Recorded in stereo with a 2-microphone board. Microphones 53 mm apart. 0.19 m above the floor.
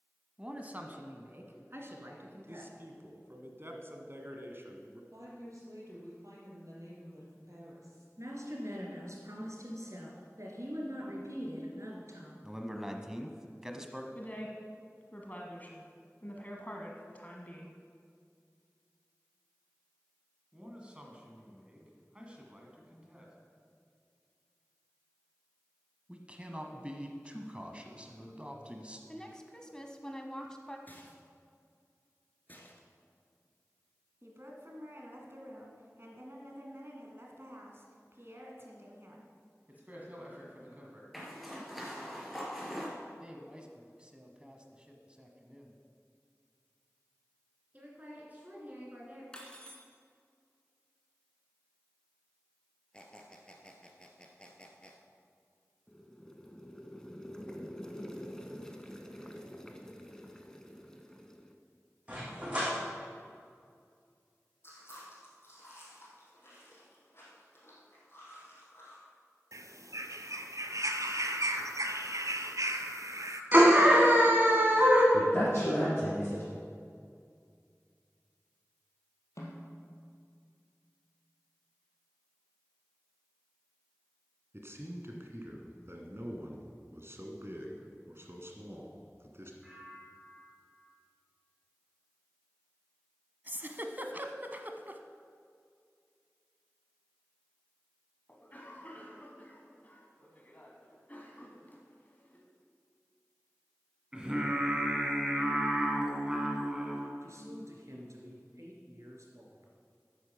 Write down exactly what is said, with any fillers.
One assumption you make, I should like to do These that. people, from the depths of degradation... Five years later, we find him in the neighborhood of Paris. Master Metamouse promised himself that he would not repeat it another time. November nineteenth, Gettysburg. Good day, replied Lucian, and the pair parted for the time being. One assumption you make, I should like to contest. We cannot be too cautious in adopting... The next Christmas, when I walked by... He broke from her and left the room, and in another minute had left the house, Pierre attending him. It spares no effort for the comfort. Dave Weisberg sailed past the ship this afternoon. It required extraordinary forbearance. That's what I taste. It seemed to Peter that no one was so big or so small that this...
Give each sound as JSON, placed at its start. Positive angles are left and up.
{"t": 0.4, "sound": "a man speaking", "side_deg": -20, "distance_m": 1.0}
{"t": 2.5, "sound": "a man speaking", "side_deg": -45, "distance_m": 1.5}
{"t": 5.1, "sound": "a woman speaking", "side_deg": -75, "distance_m": 4.5}
{"t": 8.2, "sound": "a woman speaking", "side_deg": -65, "distance_m": 2.5}
{"t": 12.4, "sound": "a man speaking", "side_deg": -10, "distance_m": 1.0}
{"t": 14.2, "sound": "a woman speaking", "side_deg": 30, "distance_m": 1.2}
{"t": 20.5, "sound": "a man speaking", "side_deg": -20, "distance_m": 1.9}
{"t": 26.1, "sound": "a man speaking", "side_deg": -20, "distance_m": 1.1}
{"t": 29.1, "sound": "a woman speaking", "side_deg": 15, "distance_m": 1.0}
{"t": 30.9, "sound": "a rattle", "side_deg": 35, "distance_m": 1.6}
{"t": 34.2, "sound": "a woman speaking", "side_deg": -45, "distance_m": 2.0}
{"t": 39.7, "sound": "a man speaking", "side_deg": -30, "distance_m": 1.8}
{"t": 41.1, "sound": "a zipper", "side_deg": 0, "distance_m": 3.5}
{"t": 43.2, "sound": "a man speaking", "side_deg": -15, "distance_m": 1.2}
{"t": 47.7, "sound": "a woman speaking", "side_deg": -30, "distance_m": 3.0}
{"t": 49.3, "sound": "cutlery clinking", "side_deg": 15, "distance_m": 1.4}
{"t": 52.9, "sound": "a squeak", "side_deg": 15, "distance_m": 1.5}
{"t": 55.9, "sound": "boiling", "side_deg": 10, "distance_m": 0.9}
{"t": 62.1, "sound": "a dog barking", "side_deg": -25, "distance_m": 5.0}
{"t": 64.6, "sound": "chewing", "side_deg": 50, "distance_m": 4.0}
{"t": 69.5, "sound": "a bird", "side_deg": -80, "distance_m": 0.7}
{"t": 73.5, "sound": "a scream", "side_deg": -35, "distance_m": 1.6}
{"t": 75.1, "sound": "a man speaking", "side_deg": 40, "distance_m": 3.5}
{"t": 79.4, "sound": "a snare drum", "side_deg": 65, "distance_m": 2.5}
{"t": 84.5, "sound": "a man speaking", "side_deg": -50, "distance_m": 1.7}
{"t": 89.6, "sound": "a bell", "side_deg": -5, "distance_m": 5.5}
{"t": 93.5, "sound": "a giggle", "side_deg": -35, "distance_m": 0.7}
{"t": 98.3, "sound": "a cough", "side_deg": 30, "distance_m": 1.4}
{"t": 104.1, "sound": "singing", "side_deg": -15, "distance_m": 1.7}
{"t": 107.2, "sound": "a man speaking", "side_deg": -65, "distance_m": 2.5}